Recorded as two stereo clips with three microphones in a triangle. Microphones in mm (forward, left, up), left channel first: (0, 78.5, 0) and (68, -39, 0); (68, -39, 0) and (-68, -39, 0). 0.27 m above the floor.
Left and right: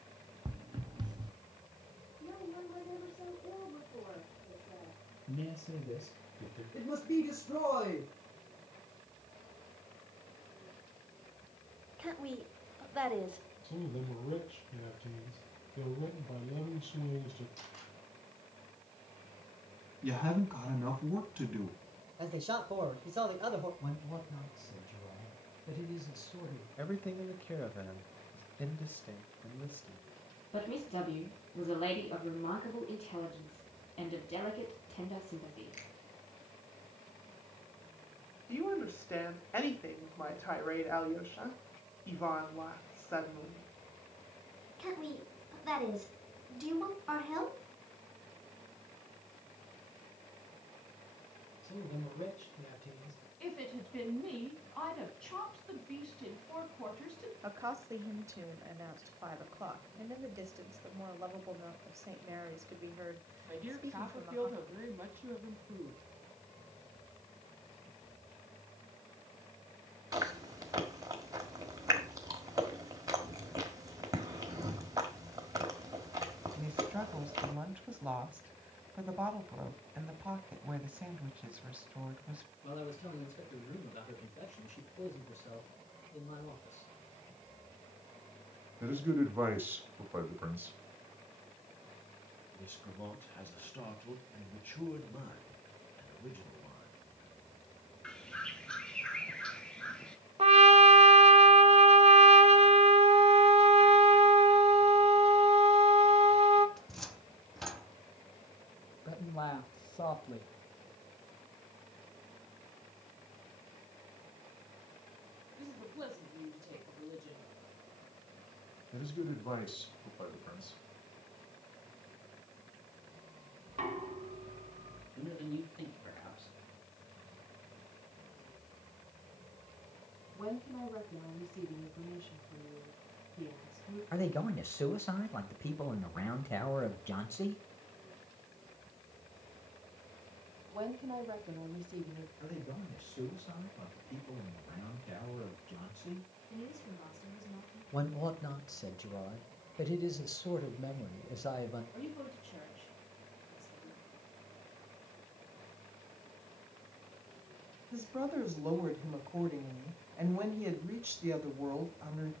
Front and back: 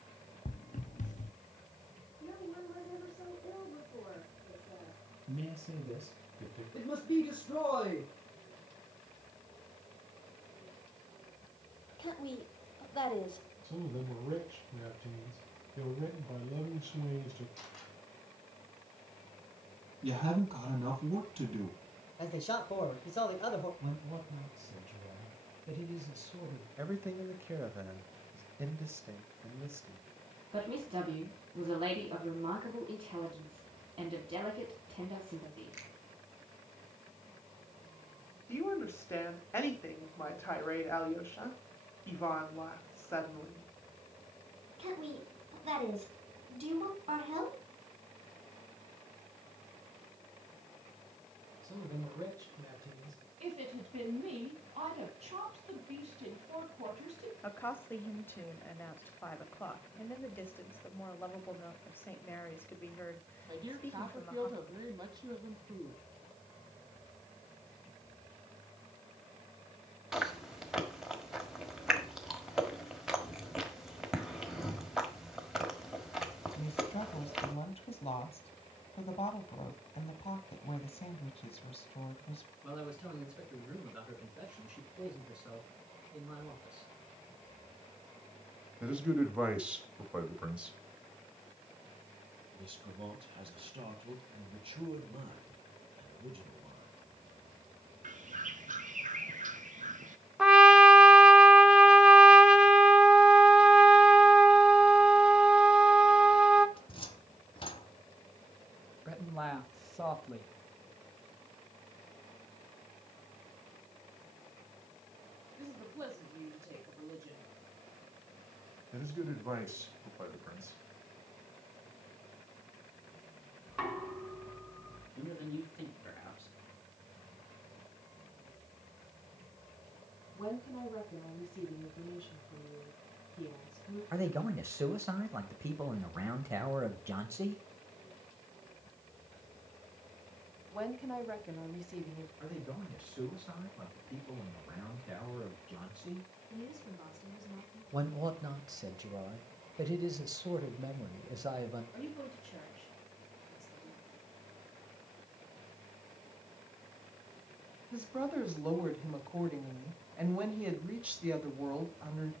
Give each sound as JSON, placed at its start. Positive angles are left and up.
{"t": 0.5, "sound": "footsteps", "azimuth_deg": -5, "distance_m": 0.5}
{"t": 2.2, "sound": "a woman speaking", "azimuth_deg": 70, "distance_m": 2.5}
{"t": 5.3, "sound": "a man speaking", "azimuth_deg": 145, "distance_m": 2.5}
{"t": 6.7, "sound": "a man speaking", "azimuth_deg": 55, "distance_m": 4.0}
{"t": 12.0, "sound": "a woman speaking", "azimuth_deg": 15, "distance_m": 1.1}
{"t": 13.6, "sound": "a man speaking", "azimuth_deg": 120, "distance_m": 1.9}
{"t": 17.6, "sound": "a camera shutter", "azimuth_deg": 85, "distance_m": 5.0}
{"t": 20.0, "sound": "a man speaking", "azimuth_deg": -140, "distance_m": 3.0}
{"t": 22.2, "sound": "a man speaking", "azimuth_deg": -30, "distance_m": 1.1}
{"t": 23.8, "sound": "a man speaking", "azimuth_deg": 175, "distance_m": 3.0}
{"t": 26.8, "sound": "a man speaking", "azimuth_deg": 165, "distance_m": 1.0}
{"t": 30.5, "sound": "a woman speaking", "azimuth_deg": 140, "distance_m": 2.5}
{"t": 35.7, "sound": "a finger snap", "azimuth_deg": 110, "distance_m": 3.5}
{"t": 38.5, "sound": "a woman speaking", "azimuth_deg": 60, "distance_m": 1.7}
{"t": 44.8, "sound": "a woman speaking", "azimuth_deg": -150, "distance_m": 3.5}
{"t": 51.6, "sound": "a man speaking", "azimuth_deg": 120, "distance_m": 3.5}
{"t": 53.4, "sound": "a woman speaking", "azimuth_deg": -160, "distance_m": 2.0}
{"t": 57.4, "sound": "a woman speaking", "azimuth_deg": -50, "distance_m": 1.1}
{"t": 63.5, "sound": "a woman speaking", "azimuth_deg": -130, "distance_m": 1.9}
{"t": 70.1, "sound": "chewing", "azimuth_deg": -95, "distance_m": 1.4}
{"t": 76.5, "sound": "a woman speaking", "azimuth_deg": 15, "distance_m": 1.3}
{"t": 82.6, "sound": "a man speaking", "azimuth_deg": 100, "distance_m": 3.0}
{"t": 88.8, "sound": "a man speaking", "azimuth_deg": -110, "distance_m": 1.3}
{"t": 92.5, "sound": "a man speaking", "azimuth_deg": -170, "distance_m": 1.8}
{"t": 98.0, "sound": "a bird", "azimuth_deg": -160, "distance_m": 0.7}
{"t": 100.4, "sound": "a trumpet", "azimuth_deg": -95, "distance_m": 0.7}
{"t": 106.8, "sound": "a cupboard door", "azimuth_deg": 30, "distance_m": 0.9}
{"t": 109.0, "sound": "a man speaking", "azimuth_deg": 90, "distance_m": 1.1}
{"t": 115.6, "sound": "a woman speaking", "azimuth_deg": -115, "distance_m": 2.0}
{"t": 118.9, "sound": "a man speaking", "azimuth_deg": 120, "distance_m": 1.7}
{"t": 123.7, "sound": "knocking", "azimuth_deg": -90, "distance_m": 1.8}
{"t": 125.2, "sound": "a man speaking", "azimuth_deg": 70, "distance_m": 5.0}
{"t": 130.3, "sound": "a woman speaking", "azimuth_deg": 55, "distance_m": 3.5}
{"t": 134.1, "sound": "a man speaking", "azimuth_deg": 150, "distance_m": 0.9}
{"t": 140.7, "sound": "a woman speaking", "azimuth_deg": -95, "distance_m": 1.2}
{"t": 142.4, "sound": "a man speaking", "azimuth_deg": 100, "distance_m": 3.5}
{"t": 146.5, "sound": "a woman speaking", "azimuth_deg": 125, "distance_m": 3.0}
{"t": 147.9, "sound": "a man speaking", "azimuth_deg": 150, "distance_m": 1.0}
{"t": 151.9, "sound": "a woman speaking", "azimuth_deg": 85, "distance_m": 4.5}
{"t": 157.9, "sound": "a woman speaking", "azimuth_deg": -110, "distance_m": 1.5}